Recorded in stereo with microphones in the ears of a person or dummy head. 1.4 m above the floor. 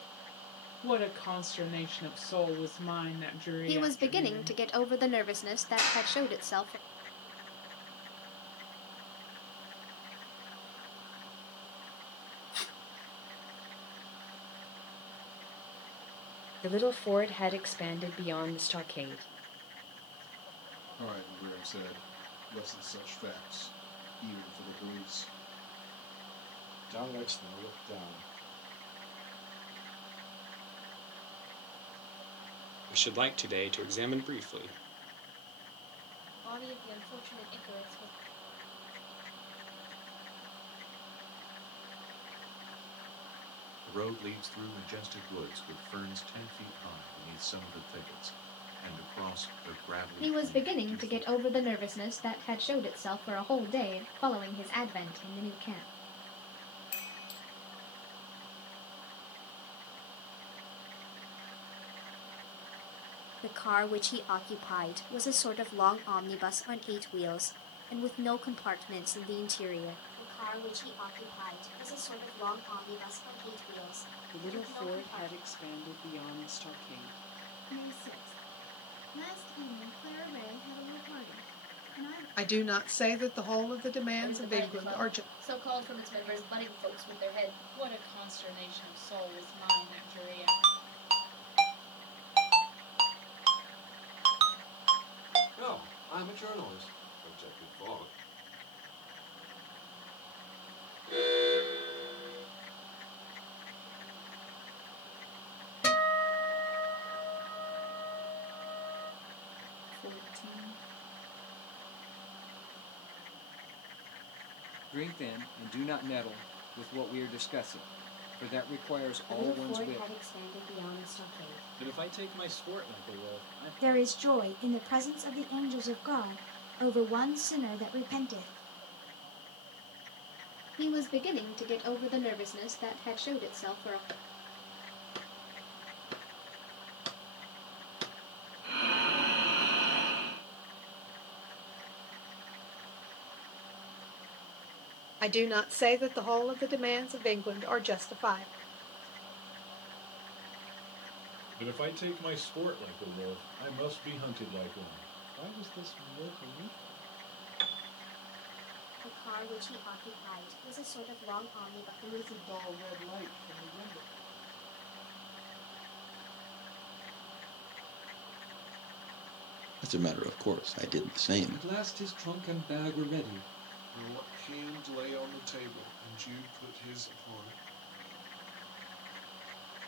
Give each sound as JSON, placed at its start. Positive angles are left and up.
{"t": 0.8, "sound": "a woman speaking", "side_deg": 55, "distance_m": 0.7}
{"t": 3.7, "sound": "a woman speaking", "side_deg": 70, "distance_m": 0.5}
{"t": 5.8, "sound": "a clap", "side_deg": 40, "distance_m": 2.5}
{"t": 12.5, "sound": "tape being pulled", "side_deg": 65, "distance_m": 0.9}
{"t": 16.6, "sound": "a woman speaking", "side_deg": 10, "distance_m": 0.6}
{"t": 21.0, "sound": "a man speaking", "side_deg": 60, "distance_m": 2.0}
{"t": 26.9, "sound": "a man speaking", "side_deg": 10, "distance_m": 1.7}
{"t": 32.9, "sound": "a man speaking", "side_deg": -40, "distance_m": 0.7}
{"t": 36.4, "sound": "a woman speaking", "side_deg": 30, "distance_m": 2.5}
{"t": 43.9, "sound": "a man speaking", "side_deg": -70, "distance_m": 1.1}
{"t": 50.2, "sound": "a woman speaking", "side_deg": 10, "distance_m": 0.7}
{"t": 56.9, "sound": "a chime", "side_deg": 60, "distance_m": 0.7}
{"t": 63.4, "sound": "a woman speaking", "side_deg": 60, "distance_m": 0.5}
{"t": 70.2, "sound": "a woman speaking", "side_deg": 30, "distance_m": 2.5}
{"t": 74.3, "sound": "a woman speaking", "side_deg": 35, "distance_m": 0.7}
{"t": 77.7, "sound": "a woman speaking", "side_deg": 70, "distance_m": 2.0}
{"t": 82.4, "sound": "a woman speaking", "side_deg": 5, "distance_m": 0.7}
{"t": 84.2, "sound": "a woman speaking", "side_deg": -80, "distance_m": 1.3}
{"t": 87.8, "sound": "a woman speaking", "side_deg": -45, "distance_m": 1.6}
{"t": 89.7, "sound": "a ringtone", "side_deg": -35, "distance_m": 0.8}
{"t": 95.6, "sound": "a man speaking", "side_deg": 30, "distance_m": 2.0}
{"t": 101.1, "sound": "an alarm", "side_deg": -25, "distance_m": 1.4}
{"t": 105.8, "sound": "a guitar", "side_deg": 15, "distance_m": 1.8}
{"t": 109.9, "sound": "a woman speaking", "side_deg": 55, "distance_m": 2.5}
{"t": 114.9, "sound": "a man speaking", "side_deg": 55, "distance_m": 0.7}
{"t": 119.3, "sound": "a woman speaking", "side_deg": 30, "distance_m": 1.0}
{"t": 121.8, "sound": "a man speaking", "side_deg": -75, "distance_m": 1.1}
{"t": 123.8, "sound": "a woman speaking", "side_deg": -65, "distance_m": 0.8}
{"t": 130.8, "sound": "a woman speaking", "side_deg": 60, "distance_m": 0.7}
{"t": 134.1, "sound": "chopping", "side_deg": -35, "distance_m": 1.3}
{"t": 138.6, "sound": "breathing", "side_deg": -60, "distance_m": 1.4}
{"t": 145.2, "sound": "a woman speaking", "side_deg": -10, "distance_m": 0.6}
{"t": 151.6, "sound": "a man speaking", "side_deg": -45, "distance_m": 1.1}
{"t": 155.4, "sound": "a man speaking", "side_deg": -40, "distance_m": 1.3}
{"t": 157.6, "sound": "a piano", "side_deg": -70, "distance_m": 0.5}
{"t": 159.0, "sound": "a woman speaking", "side_deg": 30, "distance_m": 1.2}
{"t": 162.0, "sound": "a woman speaking", "side_deg": 10, "distance_m": 1.0}
{"t": 169.8, "sound": "a man speaking", "side_deg": -40, "distance_m": 0.5}
{"t": 171.5, "sound": "a man speaking", "side_deg": -60, "distance_m": 0.9}
{"t": 173.9, "sound": "a man speaking", "side_deg": -80, "distance_m": 1.6}